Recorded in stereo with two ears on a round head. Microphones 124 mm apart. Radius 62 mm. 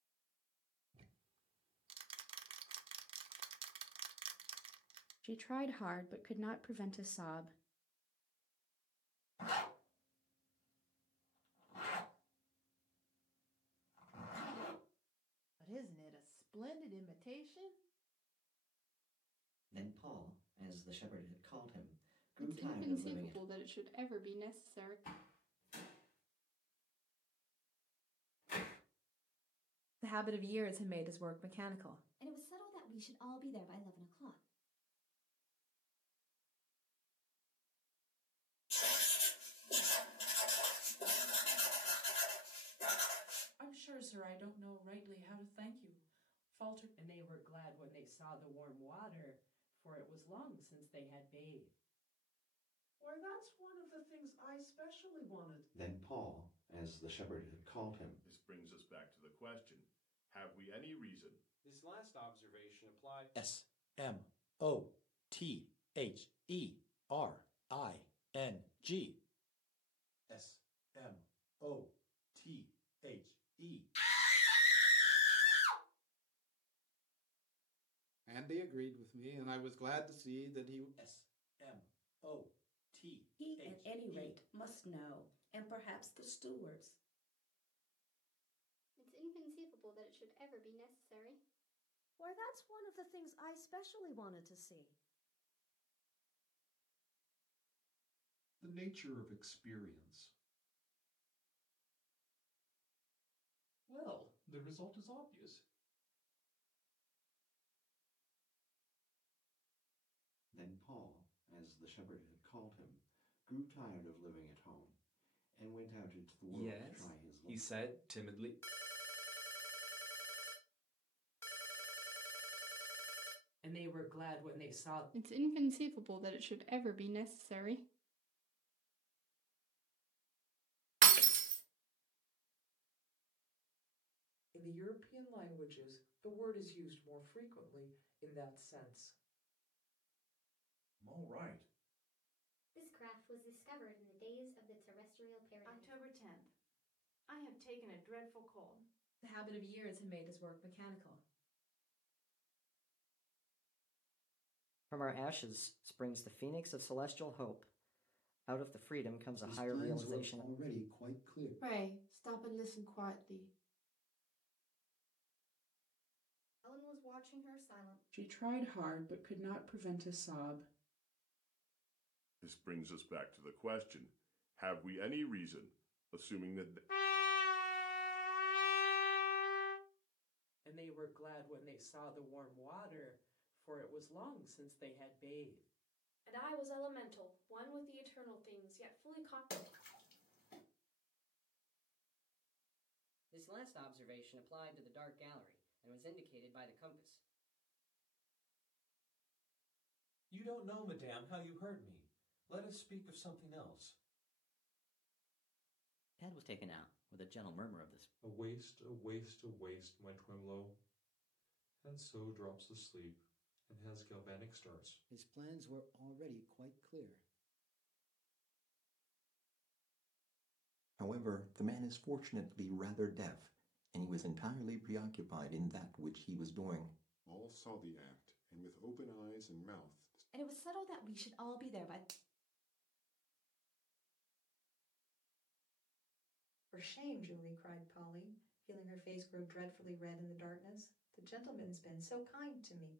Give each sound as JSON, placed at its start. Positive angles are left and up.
{"t": 0.9, "sound": "ticking", "side_deg": -40, "distance_m": 0.5}
{"t": 5.2, "sound": "a woman speaking", "side_deg": 10, "distance_m": 0.5}
{"t": 9.4, "sound": "a zipper", "side_deg": 45, "distance_m": 3.5}
{"t": 15.6, "sound": "a woman speaking", "side_deg": -5, "distance_m": 0.6}
{"t": 19.7, "sound": "a man speaking", "side_deg": -40, "distance_m": 1.7}
{"t": 22.4, "sound": "a woman speaking", "side_deg": -35, "distance_m": 0.7}
{"t": 25.1, "sound": "a door slam", "side_deg": 60, "distance_m": 3.0}
{"t": 30.0, "sound": "a woman speaking", "side_deg": -15, "distance_m": 0.6}
{"t": 32.2, "sound": "a woman speaking", "side_deg": 30, "distance_m": 1.2}
{"t": 38.7, "sound": "writing", "side_deg": 45, "distance_m": 1.9}
{"t": 43.6, "sound": "a woman speaking", "side_deg": -55, "distance_m": 1.6}
{"t": 47.0, "sound": "a woman speaking", "side_deg": 55, "distance_m": 1.5}
{"t": 53.0, "sound": "a woman speaking", "side_deg": 55, "distance_m": 4.0}
{"t": 55.7, "sound": "a man speaking", "side_deg": 55, "distance_m": 1.6}
{"t": 58.2, "sound": "a man speaking", "side_deg": 10, "distance_m": 1.1}
{"t": 61.6, "sound": "a man speaking", "side_deg": 50, "distance_m": 1.7}
{"t": 63.4, "sound": "a man speaking", "side_deg": 40, "distance_m": 0.5}
{"t": 70.3, "sound": "a man speaking", "side_deg": 25, "distance_m": 1.5}
{"t": 74.0, "sound": "a scream", "side_deg": 45, "distance_m": 1.3}
{"t": 78.3, "sound": "a man speaking", "side_deg": -50, "distance_m": 0.7}
{"t": 81.0, "sound": "a man speaking", "side_deg": 40, "distance_m": 1.4}
{"t": 83.4, "sound": "a woman speaking", "side_deg": 50, "distance_m": 1.3}
{"t": 89.0, "sound": "a woman speaking", "side_deg": 0, "distance_m": 1.9}
{"t": 92.2, "sound": "a woman speaking", "side_deg": 25, "distance_m": 0.5}
{"t": 98.6, "sound": "a man speaking", "side_deg": 0, "distance_m": 2.5}
{"t": 103.9, "sound": "a woman speaking", "side_deg": 45, "distance_m": 4.0}
{"t": 110.5, "sound": "a man speaking", "side_deg": 45, "distance_m": 4.0}
{"t": 116.5, "sound": "a man speaking", "side_deg": -5, "distance_m": 0.9}
{"t": 118.6, "sound": "a ringtone", "side_deg": 15, "distance_m": 0.8}
{"t": 123.6, "sound": "a woman speaking", "side_deg": 5, "distance_m": 2.5}
{"t": 125.1, "sound": "a woman speaking", "side_deg": -45, "distance_m": 0.5}
{"t": 131.0, "sound": "breaking glass", "side_deg": -65, "distance_m": 0.9}
{"t": 134.5, "sound": "a woman speaking", "side_deg": 75, "distance_m": 2.0}
{"t": 141.0, "sound": "a man speaking", "side_deg": -40, "distance_m": 1.7}
{"t": 142.8, "sound": "a woman speaking", "side_deg": 75, "distance_m": 2.5}
{"t": 145.7, "sound": "a woman speaking", "side_deg": 10, "distance_m": 2.0}
{"t": 149.2, "sound": "a woman speaking", "side_deg": 75, "distance_m": 2.0}
{"t": 154.9, "sound": "a man speaking", "side_deg": 15, "distance_m": 0.5}
{"t": 159.4, "sound": "a man speaking", "side_deg": 60, "distance_m": 1.8}
{"t": 161.6, "sound": "a woman speaking", "side_deg": 40, "distance_m": 1.5}
{"t": 166.6, "sound": "a woman speaking", "side_deg": 55, "distance_m": 4.0}
{"t": 168.1, "sound": "a woman speaking", "side_deg": -60, "distance_m": 0.8}
{"t": 172.4, "sound": "a man speaking", "side_deg": -15, "distance_m": 0.5}
{"t": 176.9, "sound": "a trumpet", "side_deg": 65, "distance_m": 1.0}
{"t": 180.7, "sound": "a woman speaking", "side_deg": 20, "distance_m": 1.2}
{"t": 186.3, "sound": "a woman speaking", "side_deg": 50, "distance_m": 1.8}
{"t": 189.5, "sound": "a splash", "side_deg": 85, "distance_m": 2.5}
{"t": 193.3, "sound": "a man speaking", "side_deg": -35, "distance_m": 0.8}
{"t": 200.3, "sound": "a man speaking", "side_deg": 45, "distance_m": 3.0}
{"t": 206.2, "sound": "a man speaking", "side_deg": 45, "distance_m": 0.5}
{"t": 208.2, "sound": "a man speaking", "side_deg": 25, "distance_m": 1.8}
{"t": 215.1, "sound": "a man speaking", "side_deg": -50, "distance_m": 0.6}
{"t": 221.0, "sound": "a man speaking", "side_deg": -25, "distance_m": 0.6}
{"t": 227.3, "sound": "a man speaking", "side_deg": 25, "distance_m": 0.8}
{"t": 230.3, "sound": "a woman speaking", "side_deg": 5, "distance_m": 1.1}
{"t": 232.1, "sound": "a finger snap", "side_deg": -30, "distance_m": 0.5}
{"t": 236.7, "sound": "a woman speaking", "side_deg": 80, "distance_m": 2.5}